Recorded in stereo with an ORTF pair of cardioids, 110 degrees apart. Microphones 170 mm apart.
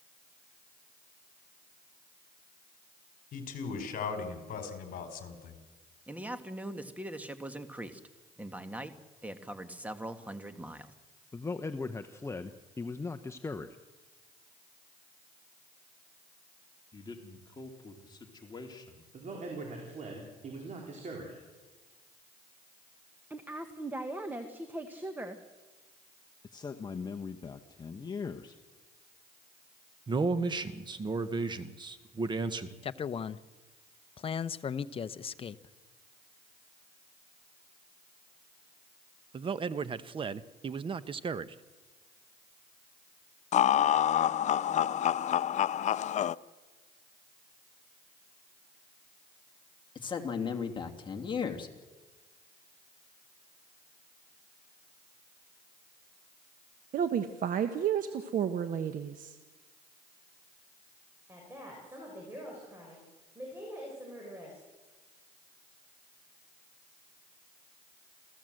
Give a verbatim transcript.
He too was shouting and fussing about something. In the afternoon, the speed of the ship was increased, and by night, they had covered several hundred miles. Though Edward had fled, he was not discouraged. You didn't cope with the situation. Though Edward had fled, he was not discouraged. And asking Diana if she takes sugar. It sent my memory back ten years. No omissions nor evasions would answer. Chapter one. Plans for Mitya's escape. Though Edward had fled, he was not discouraged. It sent my memory back ten years. It'll be five years before we're ladies. At that, some of the heroes cried, Medea is the murderess.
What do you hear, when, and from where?
3.3 s a man speaking: 55° left, 5 m; by 5.6 s 60° left, 3.5 m
6.1 s a man speaking: 10° right, 1.7 m
11.3 s a man speaking: 15° left, 0.9 m
16.9 s a man speaking: 25° left, 2.5 m
19.1 s a man speaking: 45° right, 4.5 m
23.3 s a woman speaking: 10° right, 1.5 m
26.4 s a man speaking: 25° left, 1.1 m
30.1 s a man speaking: 30° right, 1.7 m
32.8 s a man speaking: 35° left, 0.9 m
39.3 s a man speaking: 35° right, 1.0 m
43.5 s laughter: 45° left, 0.6 m
50.0 s a man speaking: 30° left, 2.5 m
56.9 s a woman speaking: 55° right, 1.2 m
61.3 s a woman speaking: 15° right, 6.5 m